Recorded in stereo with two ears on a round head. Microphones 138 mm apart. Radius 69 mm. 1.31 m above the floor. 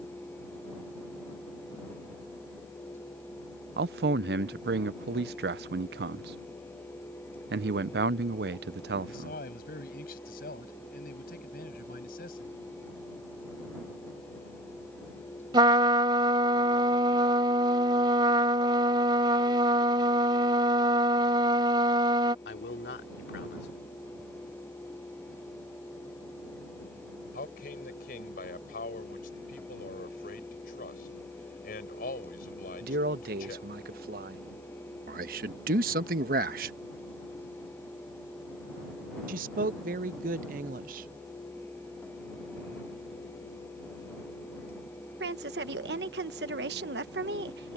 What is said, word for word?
I'll phone him to bring a police dress when he comes. And he went bounding away to the telephone. I saw he was very anxious to sell it, and they would take advantage of my necessity. I will not, he promised. How came the king by a power which the people are afraid to trust, and always obliged? Dear old days check. When I could fly. I should do something rash. She spoke very good English. Francis, have you any consideration left for me?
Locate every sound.
3.8 s a man speaking: 75° right (ahead or behind)
9.1 s a man speaking: 65° left (ahead or behind)
15.5 s a trumpet: 30° right (ahead or behind)
22.4 s a man speaking: 75° left (ahead or behind)
27.3 s a man speaking: 60° left (ahead or behind)
32.8 s a man speaking: 65° right (ahead or behind)
35.1 s a man speaking: 60° right (ahead or behind)
39.3 s a woman speaking: 60° right (ahead or behind)
45.2 s a woman speaking: 80° right